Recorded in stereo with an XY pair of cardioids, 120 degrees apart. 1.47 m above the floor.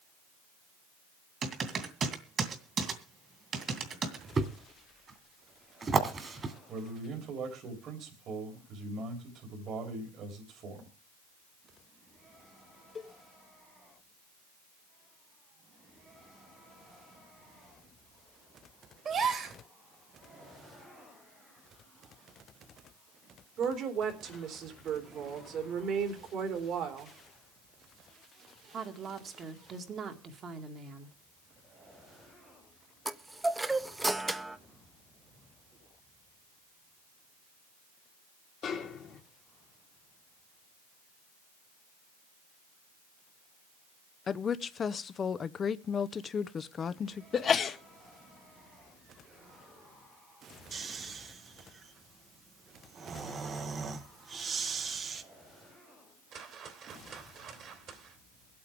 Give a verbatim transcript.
Whether the intellectual principle is united to the body as its form. Georgia went to Missus Birdbolt's and remained quite a while. Potted lobster does not define a man. At which festival a great multitude was gotten together.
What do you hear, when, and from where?
1.4 s typing on a keyboard: 45° right, 2.5 m
4.4 s a thud: 35° right, 2 m
6.7 s a man speaking: 60° right, 3.5 m
12.9 s a cowbell: 35° left, 1.0 m
19.1 s a gasp: 45° right, 2.5 m
23.6 s a woman speaking: 65° right, 3 m
28.7 s a woman speaking: 45° right, 1.9 m
33.0 s a chime: 15° right, 0.6 m
38.6 s a snare drum: 50° left, 1.7 m
44.3 s a woman speaking: 35° left, 0.6 m
47.3 s a sneeze: 40° left, 1.1 m
50.7 s snoring: 40° right, 1.1 m
56.3 s a whoosh: 55° right, 3 m